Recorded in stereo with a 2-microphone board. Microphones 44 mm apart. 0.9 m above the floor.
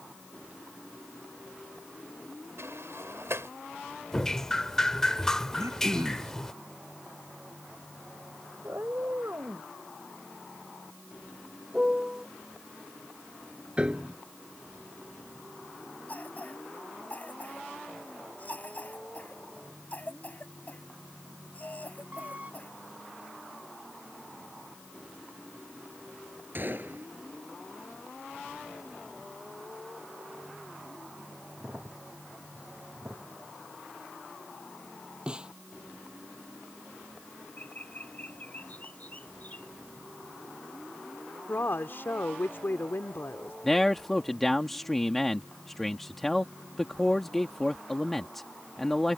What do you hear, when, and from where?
2.6 s a sliding door: 75° right (ahead or behind)
4.1 s dripping: 10° left (ahead or behind)
5.5 s throat clearing: 85° right
8.6 s a cat meowing: 70° right (ahead or behind)
11.7 s a piano: 15° right (ahead or behind)
13.8 s a piano: 25° right (ahead or behind)
16.1 s a cough: 35° left (ahead or behind)
22.1 s a squeak: 40° right (ahead or behind)
26.6 s a gunshot: 45° right (ahead or behind)
31.6 s a crack: 40° right (ahead or behind)
35.3 s a snare drum: 20° right (ahead or behind)
37.6 s a bird: 35° left (ahead or behind)
41.5 s a woman speaking: 55° left (ahead or behind)
43.6 s a man speaking: 5° left (ahead or behind)